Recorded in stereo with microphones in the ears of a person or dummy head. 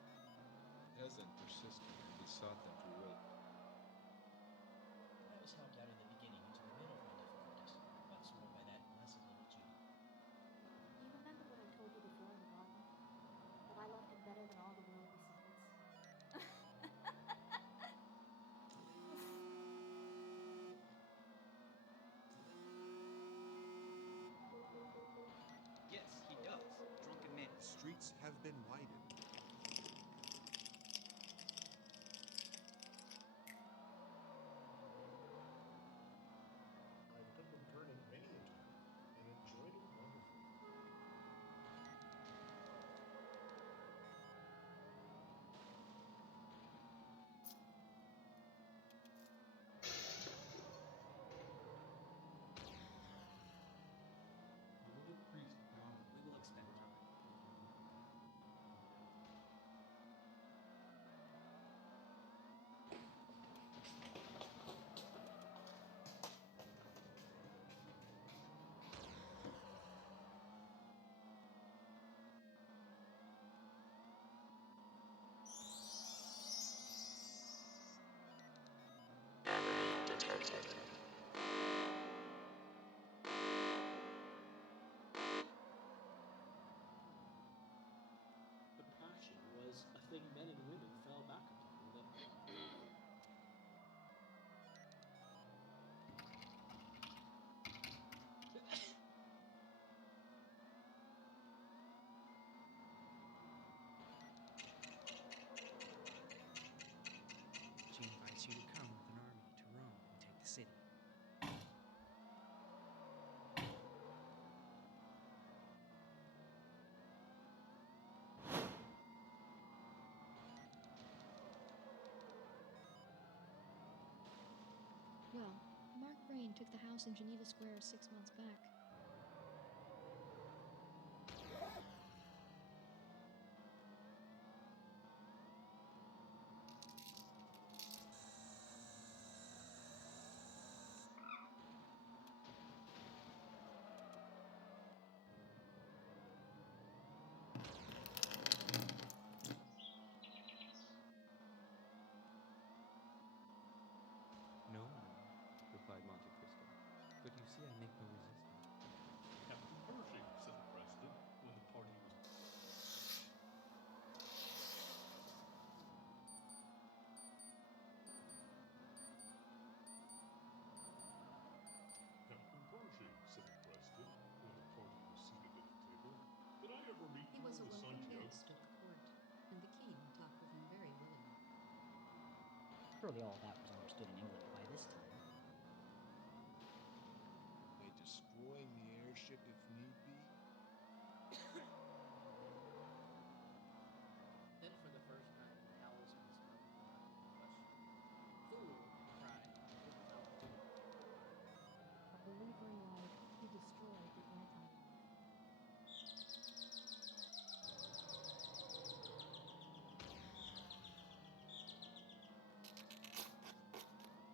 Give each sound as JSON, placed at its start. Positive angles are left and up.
{"t": 0.8, "sound": "a man speaking", "side_deg": 35, "distance_m": 2.0}
{"t": 5.2, "sound": "a man speaking", "side_deg": 35, "distance_m": 5.0}
{"t": 11.0, "sound": "a woman speaking", "side_deg": 10, "distance_m": 2.0}
{"t": 16.3, "sound": "a giggle", "side_deg": 15, "distance_m": 0.7}
{"t": 18.7, "sound": "a phone buzzing", "side_deg": -60, "distance_m": 1.3}
{"t": 24.4, "sound": "a phone ringing", "side_deg": 55, "distance_m": 7.5}
{"t": 25.9, "sound": "a man speaking", "side_deg": 55, "distance_m": 1.6}
{"t": 27.6, "sound": "a man speaking", "side_deg": -45, "distance_m": 0.6}
{"t": 29.1, "sound": "crushing", "side_deg": 75, "distance_m": 0.8}
{"t": 33.5, "sound": "a finger snap", "side_deg": 50, "distance_m": 1.3}
{"t": 37.1, "sound": "a man speaking", "side_deg": 45, "distance_m": 5.0}
{"t": 40.6, "sound": "a flute", "side_deg": -55, "distance_m": 1.2}
{"t": 47.4, "sound": "keys jangling", "side_deg": 80, "distance_m": 1.1}
{"t": 49.8, "sound": "breaking glass", "side_deg": 65, "distance_m": 6.0}
{"t": 54.8, "sound": "a man speaking", "side_deg": 85, "distance_m": 7.5}
{"t": 56.1, "sound": "a man speaking", "side_deg": 70, "distance_m": 2.5}
{"t": 62.9, "sound": "footsteps", "side_deg": -30, "distance_m": 1.2}
{"t": 69.4, "sound": "knocking", "side_deg": 80, "distance_m": 1.4}
{"t": 75.5, "sound": "a chime", "side_deg": 25, "distance_m": 0.6}
{"t": 79.5, "sound": "an alarm", "side_deg": 0, "distance_m": 0.9}
{"t": 88.8, "sound": "a man speaking", "side_deg": 25, "distance_m": 3.0}
{"t": 92.1, "sound": "throat clearing", "side_deg": 5, "distance_m": 3.0}
{"t": 96.1, "sound": "typing on a keyboard", "side_deg": 45, "distance_m": 4.0}
{"t": 98.5, "sound": "a sneeze", "side_deg": -55, "distance_m": 0.8}
{"t": 104.6, "sound": "ticking", "side_deg": 50, "distance_m": 3.5}
{"t": 107.9, "sound": "a man speaking", "side_deg": -55, "distance_m": 0.8}
{"t": 111.4, "sound": "a door slam", "side_deg": 5, "distance_m": 7.5}
{"t": 118.4, "sound": "a whoosh", "side_deg": -15, "distance_m": 0.5}
{"t": 125.3, "sound": "a woman speaking", "side_deg": -30, "distance_m": 1.0}
{"t": 131.3, "sound": "a zipper", "side_deg": 15, "distance_m": 1.9}
{"t": 136.7, "sound": "crumpling", "side_deg": -15, "distance_m": 3.0}
{"t": 138.1, "sound": "boiling", "side_deg": -30, "distance_m": 1.3}
{"t": 141.2, "sound": "a bird", "side_deg": 40, "distance_m": 3.5}
{"t": 147.6, "sound": "dripping", "side_deg": 90, "distance_m": 1.2}
{"t": 149.7, "sound": "a bird", "side_deg": 20, "distance_m": 5.0}
{"t": 154.7, "sound": "a man speaking", "side_deg": 0, "distance_m": 0.8}
{"t": 159.5, "sound": "a man speaking", "side_deg": 40, "distance_m": 2.5}
{"t": 162.2, "sound": "a zipper", "side_deg": 25, "distance_m": 4.0}
{"t": 166.3, "sound": "an alarm clock", "side_deg": 85, "distance_m": 5.0}
{"t": 172.3, "sound": "a man speaking", "side_deg": -20, "distance_m": 4.0}
{"t": 177.3, "sound": "a woman speaking", "side_deg": -70, "distance_m": 1.2}
{"t": 183.0, "sound": "a man speaking", "side_deg": -5, "distance_m": 0.9}
{"t": 187.8, "sound": "a man speaking", "side_deg": 45, "distance_m": 0.9}
{"t": 191.3, "sound": "a cough", "side_deg": -40, "distance_m": 1.9}
{"t": 194.6, "sound": "a man speaking", "side_deg": -40, "distance_m": 2.0}
{"t": 200.4, "sound": "a gunshot", "side_deg": 35, "distance_m": 0.9}
{"t": 202.1, "sound": "a woman speaking", "side_deg": -30, "distance_m": 0.6}
{"t": 205.9, "sound": "a doorbell", "side_deg": 40, "distance_m": 1.8}
{"t": 212.6, "sound": "tearing paper", "side_deg": -40, "distance_m": 1.9}